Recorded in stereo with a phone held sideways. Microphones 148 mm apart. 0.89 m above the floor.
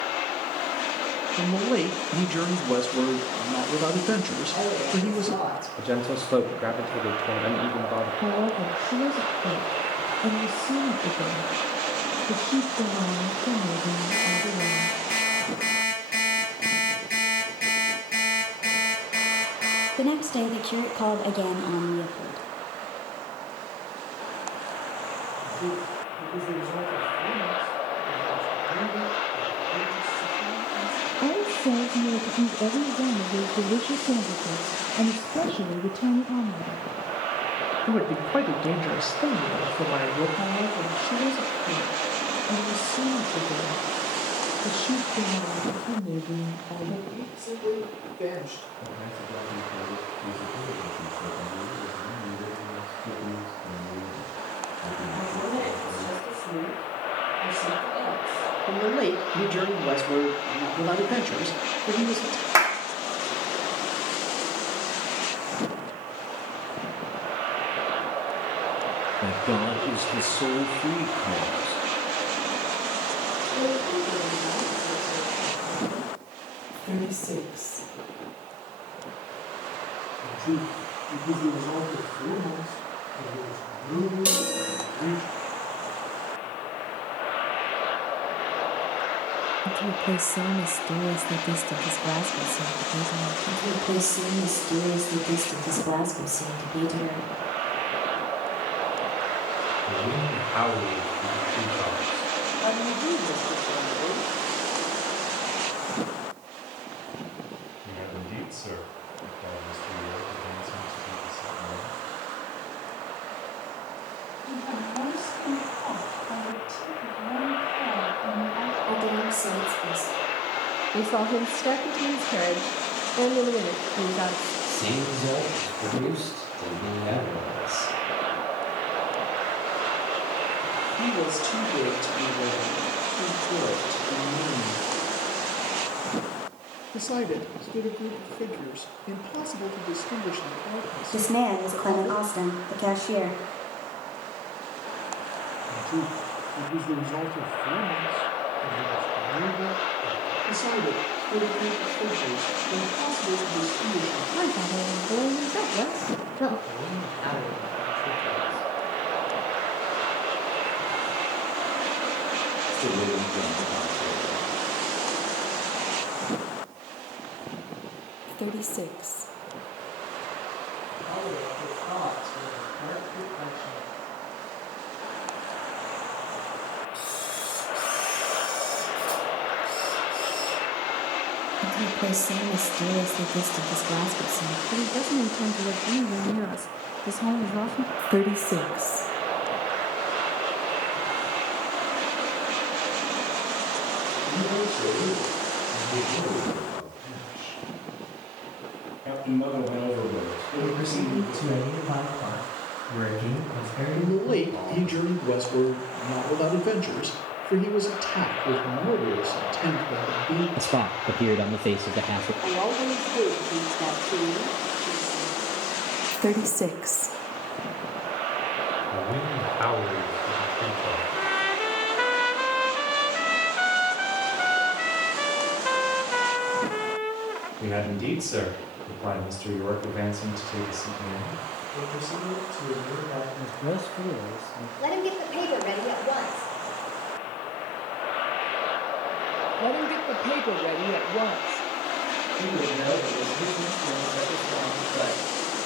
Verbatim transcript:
From the lake, he journeyed westward, not without adventures, for he was a... A gentle slope gravitated toward uneven bottom. However, she was a quick, and was soon at the door. The sheep went on from moving all the way. The next day, the curate called again on Leopold. Alice says you are to eat every one of those delicious sandwiches, and especially the tiny omelette. It would be quite a dangerous thing for my wolf. However, she was a queen, and was soon at the door. The sheep came on from moving all the way. Simply vanished. From the lake, he journeyed westward, not without adventures, for he was a t- That God is the sole free cause. thirty-six. In truth, it is the result of three months of those brutal and To a place so mysteriously distant as Glasgow seemed to be to her. To a place so mysteriously distant as Glasgow seemed to be to her. The wind howled through the treetops. How do you do, Mister Thornbury? You have indeed, sir, replied Mister York, advancing to meet the sentinel. You have once been caught by the tip of one claw on the Adam Saints us. We saw him step into his carriage, and in a minute he was out. Same result produced in the Netherlands. He was too big to be red, too good to be mean. Beside it stood a group of figures, impossible to distinguish in the darkness. This man was Clement Austin, the cashier. In truth, it was the result of four months. Beside it stood a group of figures, impossible to distinguish. I thought I was born in Douglas. No. Still waiting for the hospital. Thirty-six. All of the thoughts were a dark reflection. A place so mysteriously distant as Glasgow seemed, but he doesn't intend to live anywhere near us. His home is often thirty-six. After Mother went overboard, we proceeded to a nearby park, where a gate was very in the lake. He journeyed westward, not without adventures, for he was attacked with murderous intent by the beast. A spot appeared on the face of the half. I always did use that too. Thirty-six. The wind howled in the treetops. We have indeed, sir, replied Mister York, advancing to take a seat near him. They proceeded to a nearby Miss Fields. Let him get the paper ready at once. Let him get the paper ready at once. He would know that his business was at this long, but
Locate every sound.
1.4 s a man speaking: 5° right (ahead or behind), 1.3 m
4.3 s a woman speaking: 70° right (ahead or behind), 2.5 m
5.8 s a man speaking: 5° right (ahead or behind), 1.0 m
8.2 s a woman speaking: 25° right (ahead or behind), 1.1 m
14.1 s an alarm clock: 85° right, 6.5 m
20.0 s a woman speaking: 35° left (ahead or behind), 1.2 m
25.4 s a man speaking: 80° right, 3 m
31.2 s a woman speaking: 30° left (ahead or behind), 0.8 m
37.9 s a woman speaking: 5° left (ahead or behind), 1.6 m
40.4 s a woman speaking: 35° left (ahead or behind), 1.6 m
47.1 s a woman speaking: 55° right (ahead or behind), 4 m
48.8 s a man speaking: 85° right, 5 m
55.1 s a woman speaking: 85° right, 7 m
58.7 s a man speaking: 5° left (ahead or behind), 1.7 m
62.5 s a clap: 20° right (ahead or behind), 1.7 m
69.2 s a man speaking: 10° left (ahead or behind), 1.6 m
73.5 s a woman speaking: 80° right, 5.5 m
76.7 s a woman speaking: 65° right (ahead or behind), 4.5 m
80.2 s a man speaking: 85° right, 7 m
84.2 s a chime: 10° right (ahead or behind), 0.8 m
89.7 s a woman speaking: 15° left (ahead or behind), 0.5 m
93.5 s a woman speaking: 45° right (ahead or behind), 2.5 m
99.9 s a man speaking: 10° right (ahead or behind), 4 m
102.6 s a woman speaking: 40° left (ahead or behind), 2 m
107.8 s a man speaking: 75° right (ahead or behind), 3.5 m
114.5 s a woman speaking: 5° left (ahead or behind), 4 m
118.9 s a woman speaking: 60° right (ahead or behind), 3 m
120.9 s a woman speaking: 25° left (ahead or behind), 1.2 m
124.7 s a man speaking: 50° right (ahead or behind), 6 m
131.0 s a woman speaking: 65° left (ahead or behind), 2.5 m
136.9 s a woman speaking: 65° left (ahead or behind), 1.2 m
141.1 s a woman speaking: 25° right (ahead or behind), 1.7 m
145.7 s a man speaking: 35° right (ahead or behind), 1.1 m
150.5 s a woman speaking: 75° right (ahead or behind), 2.5 m
154.3 s a woman speaking: 20° left (ahead or behind), 1.2 m
156.7 s a man speaking: 45° right (ahead or behind), 3 m
162.7 s a man speaking: 55° right (ahead or behind), 2.5 m
168.3 s a woman speaking: 35° left (ahead or behind), 1.0 m
170.9 s a woman speaking: 80° right, 6 m
176.9 s a camera shutter: 35° left (ahead or behind), 3.5 m
181.6 s a woman speaking: 20° right (ahead or behind), 1.1 m
184.7 s a woman speaking: 5° left (ahead or behind), 1.0 m
188.0 s a woman speaking: 10° right (ahead or behind), 0.9 m
194.2 s a man speaking: 75° right (ahead or behind), 6 m
199.1 s a man speaking: 70° right (ahead or behind), 5 m
200.6 s a man speaking: 75° right (ahead or behind), 7 m
203.9 s a man speaking: 70° left (ahead or behind), 1.8 m
210.6 s a man speaking: 50° right (ahead or behind), 0.6 m
212.4 s a woman speaking: 5° right (ahead or behind), 1.7 m
216.1 s a woman speaking: 20° right (ahead or behind), 1.0 m
218.9 s a man speaking: 10° right (ahead or behind), 2.5 m
221.2 s a trumpet: 5° right (ahead or behind), 1.0 m
227.6 s a man speaking: 20° right (ahead or behind), 5 m
231.7 s a man speaking: 60° right (ahead or behind), 4.5 m
233.4 s a man speaking: 45° left (ahead or behind), 1.0 m
234.8 s a woman speaking: 55° left (ahead or behind), 3 m
239.6 s a woman speaking: 45° left (ahead or behind), 1.0 m
242.4 s a man speaking: 85° right, 7 m